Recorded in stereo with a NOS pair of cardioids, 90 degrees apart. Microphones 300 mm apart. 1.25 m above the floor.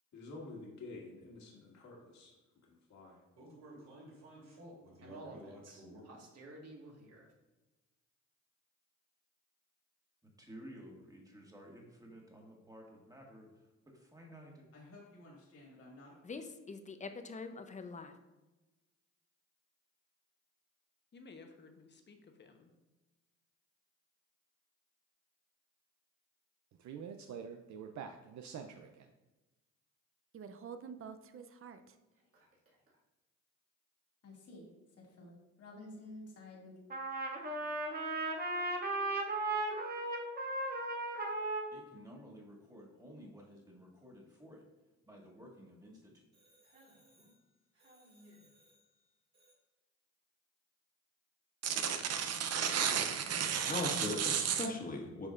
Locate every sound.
0.1 s a man speaking: 65° left, 2 m
3.3 s a man speaking: 65° right, 3.5 m
5.0 s a man speaking: 60° right, 1.8 m
10.2 s a man speaking: 10° right, 1.6 m
14.7 s a woman speaking: 50° left, 2 m
16.2 s a woman speaking: 25° left, 0.7 m
21.1 s a woman speaking: 35° left, 1.0 m
26.7 s a man speaking: 70° right, 0.5 m
30.3 s a woman speaking: 45° right, 0.6 m
32.1 s whispering: 50° right, 2 m
34.2 s a woman speaking: 55° left, 2 m
36.9 s a trumpet: 30° right, 1.2 m
41.7 s a man speaking: 15° right, 2 m
46.3 s a man speaking: 55° right, 3 m
51.6 s tearing paper: 55° right, 0.6 m
53.7 s a man speaking: 30° left, 1.5 m